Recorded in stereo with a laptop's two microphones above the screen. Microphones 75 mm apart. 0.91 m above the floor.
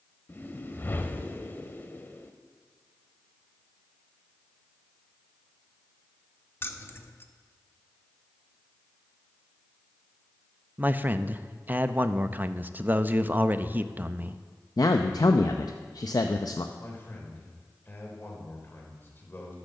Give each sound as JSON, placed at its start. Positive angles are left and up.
{"t": 0.3, "sound": "a whoosh", "side_deg": 30, "distance_m": 0.7}
{"t": 6.6, "sound": "keys jangling", "side_deg": 35, "distance_m": 0.9}
{"t": 10.8, "sound": "a man speaking", "side_deg": -25, "distance_m": 0.6}
{"t": 14.8, "sound": "a man speaking", "side_deg": 60, "distance_m": 0.6}
{"t": 16.8, "sound": "a man speaking", "side_deg": 30, "distance_m": 3.5}